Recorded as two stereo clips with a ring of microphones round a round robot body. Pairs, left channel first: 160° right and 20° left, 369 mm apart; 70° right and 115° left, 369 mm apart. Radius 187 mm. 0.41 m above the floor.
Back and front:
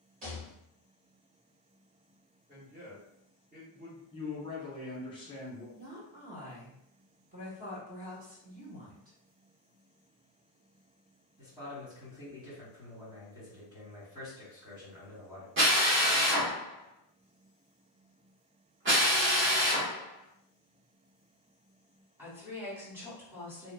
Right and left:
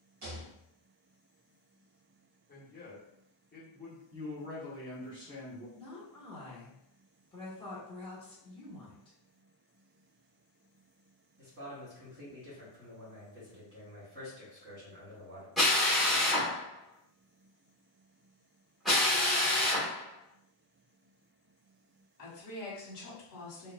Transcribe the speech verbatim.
And yet, it would you will readily understand what... Not I, but I thought perhaps you might. This bottom was completely different from the one I visited during my first excursion under the water. Add three eggs and chopped parsley,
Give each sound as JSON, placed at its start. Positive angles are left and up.
{"t": 0.2, "sound": "a rattle", "azimuth_deg": 75, "distance_m": 1.1}
{"t": 2.5, "sound": "a man speaking", "azimuth_deg": -25, "distance_m": 1.0}
{"t": 4.1, "sound": "a man speaking", "azimuth_deg": 145, "distance_m": 1.0}
{"t": 5.8, "sound": "a woman speaking", "azimuth_deg": -10, "distance_m": 1.1}
{"t": 11.4, "sound": "a man speaking", "azimuth_deg": 90, "distance_m": 1.5}
{"t": 15.6, "sound": "a drill", "azimuth_deg": 25, "distance_m": 1.0}
{"t": 22.2, "sound": "a woman speaking", "azimuth_deg": -60, "distance_m": 1.2}